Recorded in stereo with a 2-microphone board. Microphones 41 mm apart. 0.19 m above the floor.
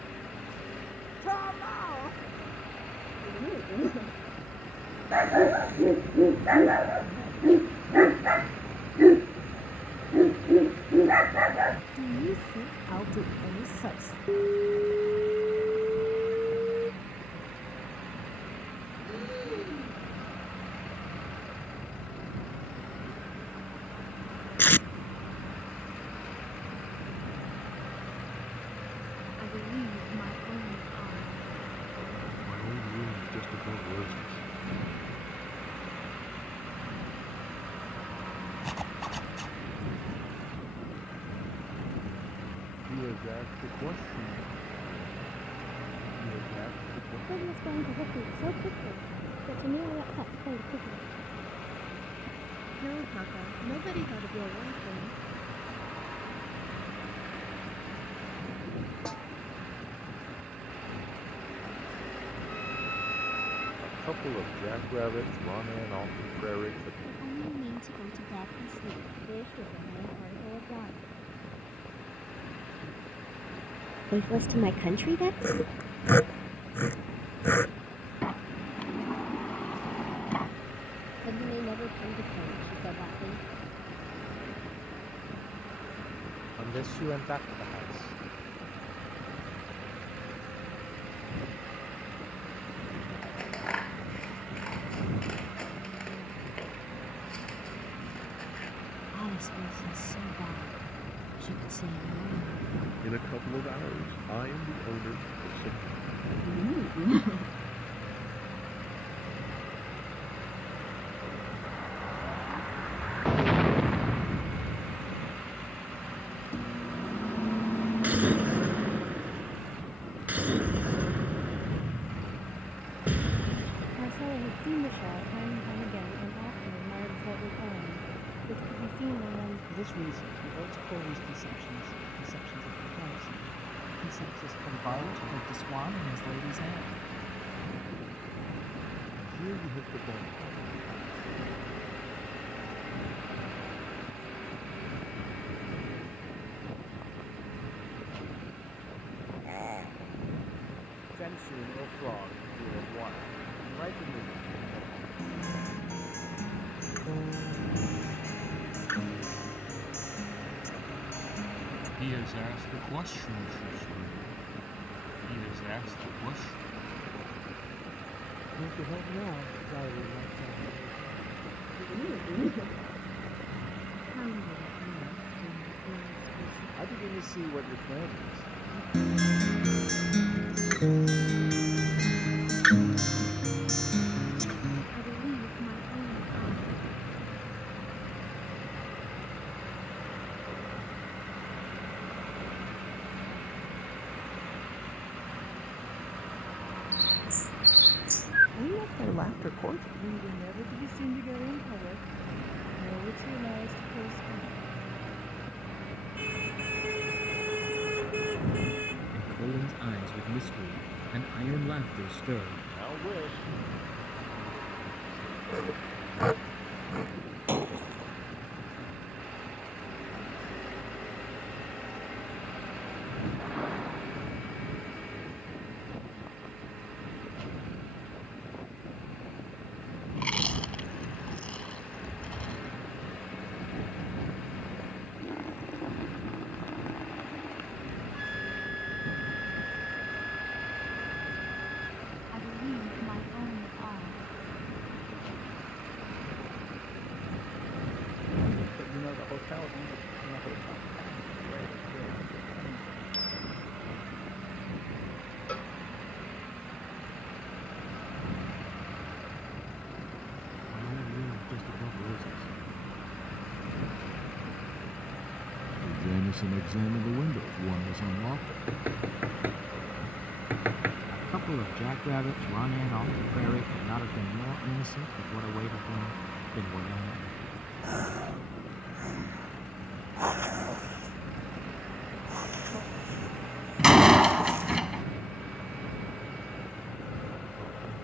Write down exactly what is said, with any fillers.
ชอบเปล่าDo you think I'll do any such I believe my only power. My own room is just above Rose's. He has asked the question. He has asked the question. Food was going to hit me so quickly that you nearly upset the cold cookie. No, Papa. Nobody thought of your welfare. A couple of jackrabbits running off the prairie for the... I only mean to go to bed and sleep. Dear sugar, my article of one. Faithless to my country, then? Then you may never prove a point, she said hotly. Unless you went back to the house. Alice Wilson's so bad. She could say no more. In a couple of hours, I am the owner of some land. Ooh. Marcella had seen the shell time and time again and often admired what was on, which could be seen when one... For this reason, we ought to call these conceptions conceptions of comparison. Conceptus comparati. Like the swan in his lady's hand. And here you have the bonfire. Send soon, O frog, jewel of water. Ripen me in the middle. He has asked the question, she screamed. He has asked the question. Hope you help me out, dryly remarked Sergeant Mason. How will you let me out at the end of Florence Wilson? I begin to see what your plan is. You... I believe my only power. We met their laughter cordial. We were never to be seen together in public, nor would she allow us to correspond. And Colin's eyes with mystery and iron laughter stirred. Now wish, said Libby anxiously. I believe my own eyes. But you know, the hotel industry and the hotel tax is rare, rare to get anything. My own room is just above Rose's. Mister Jameson examined the windows. One was unlocked. A couple of jackrabbits run in off the prairie could not have been more innocent of what awaited them than what had.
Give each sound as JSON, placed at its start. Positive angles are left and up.
{"t": 1.2, "sound": "a shout", "side_deg": 65}
{"t": 3.2, "sound": "laughter", "side_deg": 85}
{"t": 5.1, "sound": "a dog barking", "side_deg": -60}
{"t": 11.9, "sound": "a woman speaking", "side_deg": 60}
{"t": 14.3, "sound": "an alarm", "side_deg": -45}
{"t": 19.0, "sound": "breathing", "side_deg": -25}
{"t": 24.6, "sound": "tape being pulled", "side_deg": 65}
{"t": 29.4, "sound": "a woman speaking", "side_deg": 15}
{"t": 32.5, "sound": "a man speaking", "side_deg": 35}
{"t": 38.6, "sound": "a zipper", "side_deg": -5}
{"t": 42.9, "sound": "a man speaking", "side_deg": 20}
{"t": 47.3, "sound": "a woman speaking", "side_deg": -75}
{"t": 52.8, "sound": "a woman speaking", "side_deg": -10}
{"t": 59.0, "sound": "a snare drum", "side_deg": 15}
{"t": 62.5, "sound": "a violin", "side_deg": 50}
{"t": 63.8, "sound": "a man speaking", "side_deg": -10}
{"t": 67.1, "sound": "a woman speaking", "side_deg": 25}
{"t": 69.3, "sound": "a woman speaking", "side_deg": 55}
{"t": 74.1, "sound": "a woman speaking", "side_deg": -50}
{"t": 75.4, "sound": "sawing", "side_deg": 70}
{"t": 78.2, "sound": "a sliding door", "side_deg": 40}
{"t": 81.2, "sound": "a woman speaking", "side_deg": 40}
{"t": 86.6, "sound": "a man speaking", "side_deg": 20}
{"t": 93.2, "sound": "scissors", "side_deg": 20}
{"t": 99.1, "sound": "a woman speaking", "side_deg": 25}
{"t": 103.0, "sound": "a man speaking", "side_deg": 60}
{"t": 106.5, "sound": "laughter", "side_deg": -30}
{"t": 111.6, "sound": "an explosion", "side_deg": 0}
{"t": 116.5, "sound": "a microwave", "side_deg": 65}
{"t": 118.0, "sound": "an explosion", "side_deg": -45}
{"t": 124.0, "sound": "a woman speaking", "side_deg": -55}
{"t": 129.7, "sound": "a man speaking", "side_deg": 0}
{"t": 134.7, "sound": "a man speaking", "side_deg": -20}
{"t": 139.2, "sound": "a man speaking", "side_deg": -15}
{"t": 149.4, "sound": "a squeak", "side_deg": -85}
{"t": 151.2, "sound": "a man speaking", "side_deg": 60}
{"t": 155.2, "sound": "a guitar", "side_deg": 80}
{"t": 162.0, "sound": "a man speaking", "side_deg": 5}
{"t": 168.6, "sound": "a man speaking", "side_deg": 80}
{"t": 171.8, "sound": "laughter", "side_deg": 10}
{"t": 173.9, "sound": "a woman speaking", "side_deg": -35}
{"t": 176.8, "sound": "a man speaking", "side_deg": -15}
{"t": 178.9, "sound": "a guitar", "side_deg": 15}
{"t": 184.9, "sound": "a woman speaking", "side_deg": 45}
{"t": 196.9, "sound": "a bird", "side_deg": -65}
{"t": 198.6, "sound": "a woman speaking", "side_deg": 70}
{"t": 200.0, "sound": "a woman speaking", "side_deg": -70}
{"t": 206.2, "sound": "a car horn", "side_deg": -55}
{"t": 209.1, "sound": "a man speaking", "side_deg": -20}
{"t": 212.7, "sound": "a man speaking", "side_deg": 20}
{"t": 215.5, "sound": "sawing", "side_deg": 0}
{"t": 217.5, "sound": "breaking glass", "side_deg": -60}
{"t": 223.3, "sound": "a whoosh", "side_deg": -15}
{"t": 230.1, "sound": "chewing", "side_deg": 35}
{"t": 235.2, "sound": "a splash", "side_deg": 70}
{"t": 238.1, "sound": "a flute", "side_deg": -15}
{"t": 242.3, "sound": "a woman speaking", "side_deg": -35}
{"t": 248.8, "sound": "a man speaking", "side_deg": 40}
{"t": 253.1, "sound": "a bicycle bell", "side_deg": 30}
{"t": 255.5, "sound": "a cowbell", "side_deg": 35}
{"t": 260.7, "sound": "a man speaking", "side_deg": 30}
{"t": 265.7, "sound": "a man speaking", "side_deg": -30}
{"t": 268.5, "sound": "knocking", "side_deg": -55}
{"t": 271.1, "sound": "a man speaking", "side_deg": 35}
{"t": 277.8, "sound": "a gasp", "side_deg": -85}
{"t": 280.2, "sound": "breathing", "side_deg": -75}
{"t": 283.8, "sound": "a door slam", "side_deg": -15}